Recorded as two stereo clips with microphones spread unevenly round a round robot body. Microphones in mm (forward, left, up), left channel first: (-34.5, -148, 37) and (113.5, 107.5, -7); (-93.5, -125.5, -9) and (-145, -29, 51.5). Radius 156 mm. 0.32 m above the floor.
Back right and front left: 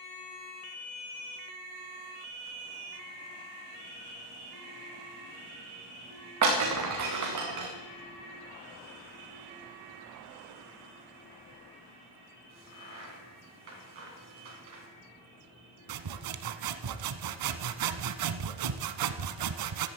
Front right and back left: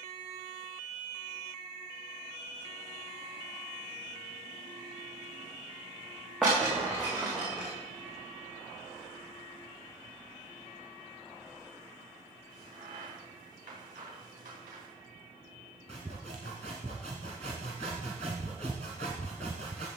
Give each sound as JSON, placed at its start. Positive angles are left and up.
{"t": 6.4, "sound": "breaking glass", "azimuth_deg": 30, "distance_m": 4.0}
{"t": 12.5, "sound": "a crack", "azimuth_deg": 100, "distance_m": 3.5}
{"t": 15.9, "sound": "sawing", "azimuth_deg": 50, "distance_m": 0.8}